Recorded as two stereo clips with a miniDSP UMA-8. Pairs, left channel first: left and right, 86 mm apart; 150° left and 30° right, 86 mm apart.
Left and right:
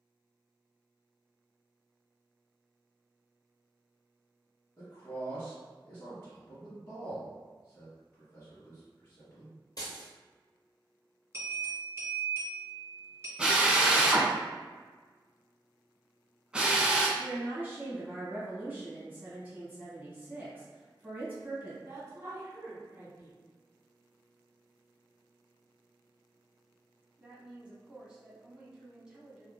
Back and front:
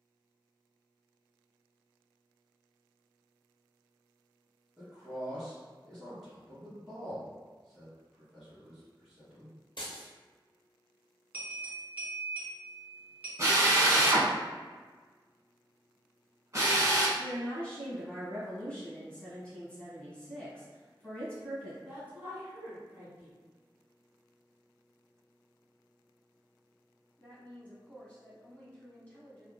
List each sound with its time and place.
4.8 s a man speaking: 50° left, 1.4 m
9.8 s breaking glass: 125° left, 1.0 m
11.3 s a bell: 85° right, 1.9 m
13.4 s a drill: 20° right, 0.6 m
17.2 s a woman speaking: 145° right, 1.7 m
21.9 s a woman speaking: 80° right, 1.6 m
27.2 s a woman speaking: 160° right, 1.2 m